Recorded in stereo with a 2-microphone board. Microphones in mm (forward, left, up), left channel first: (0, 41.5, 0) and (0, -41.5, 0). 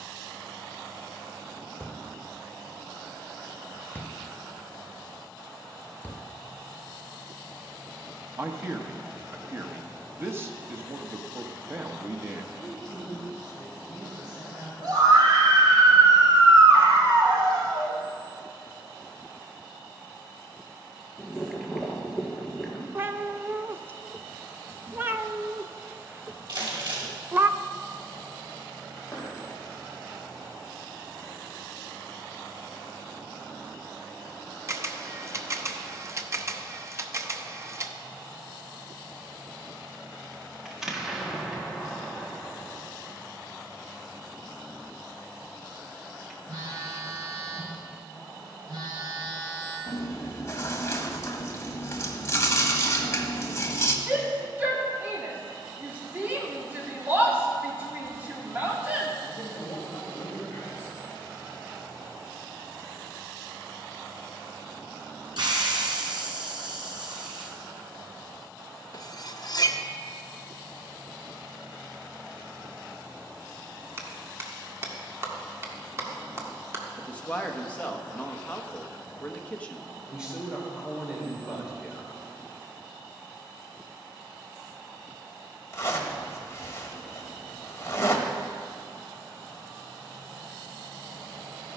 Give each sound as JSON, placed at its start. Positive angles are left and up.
{"t": 1.8, "sound": "a thud", "side_deg": 25, "distance_m": 0.5}
{"t": 8.4, "sound": "a man speaking", "side_deg": -30, "distance_m": 1.1}
{"t": 12.5, "sound": "a woman speaking", "side_deg": -5, "distance_m": 5.5}
{"t": 14.8, "sound": "a scream", "side_deg": -50, "distance_m": 2.5}
{"t": 21.2, "sound": "boiling", "side_deg": 0, "distance_m": 2.0}
{"t": 22.9, "sound": "a cat meowing", "side_deg": -25, "distance_m": 0.5}
{"t": 26.5, "sound": "crumpling", "side_deg": -65, "distance_m": 5.0}
{"t": 29.1, "sound": "a dropped coin", "side_deg": 5, "distance_m": 5.0}
{"t": 34.7, "sound": "a camera shutter", "side_deg": -35, "distance_m": 0.8}
{"t": 40.6, "sound": "an explosion", "side_deg": -5, "distance_m": 1.6}
{"t": 46.5, "sound": "a phone buzzing", "side_deg": -55, "distance_m": 5.5}
{"t": 49.9, "sound": "chewing", "side_deg": 35, "distance_m": 1.3}
{"t": 54.1, "sound": "a shout", "side_deg": -20, "distance_m": 2.5}
{"t": 59.2, "sound": "a man speaking", "side_deg": 30, "distance_m": 5.0}
{"t": 65.4, "sound": "a hiss", "side_deg": -65, "distance_m": 2.0}
{"t": 68.9, "sound": "cutlery clinking", "side_deg": 50, "distance_m": 0.8}
{"t": 74.0, "sound": "a clap", "side_deg": -30, "distance_m": 1.9}
{"t": 77.0, "sound": "a man speaking", "side_deg": 15, "distance_m": 1.2}
{"t": 80.1, "sound": "a man speaking", "side_deg": -10, "distance_m": 3.0}
{"t": 85.7, "sound": "a zipper", "side_deg": 35, "distance_m": 1.5}